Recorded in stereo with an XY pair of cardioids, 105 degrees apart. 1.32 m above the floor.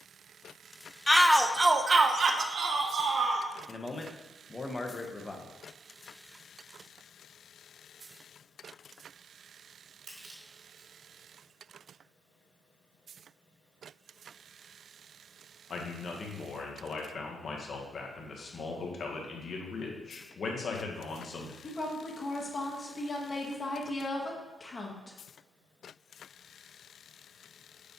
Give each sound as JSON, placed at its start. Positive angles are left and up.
{"t": 1.1, "sound": "a shout", "azimuth_deg": 10, "distance_m": 0.7}
{"t": 3.7, "sound": "a man speaking", "azimuth_deg": 20, "distance_m": 0.9}
{"t": 10.1, "sound": "crushing", "azimuth_deg": -60, "distance_m": 2.0}
{"t": 15.7, "sound": "a man speaking", "azimuth_deg": 45, "distance_m": 1.3}
{"t": 21.6, "sound": "a woman speaking", "azimuth_deg": 30, "distance_m": 1.2}